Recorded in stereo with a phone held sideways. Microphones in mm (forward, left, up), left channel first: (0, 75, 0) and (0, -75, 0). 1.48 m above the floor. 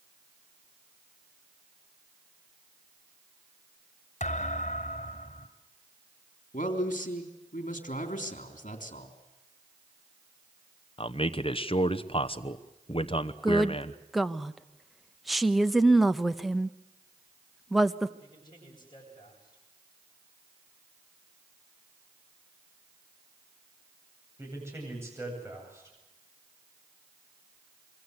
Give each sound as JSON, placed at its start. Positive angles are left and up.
{"t": 4.2, "sound": "a thud", "side_deg": 55, "distance_m": 2.0}
{"t": 6.5, "sound": "a man speaking", "side_deg": 60, "distance_m": 3.5}
{"t": 11.0, "sound": "a man speaking", "side_deg": 40, "distance_m": 1.0}
{"t": 13.4, "sound": "a woman speaking", "side_deg": 0, "distance_m": 0.9}
{"t": 18.2, "sound": "a man speaking", "side_deg": 30, "distance_m": 9.5}
{"t": 24.4, "sound": "a man speaking", "side_deg": -20, "distance_m": 8.5}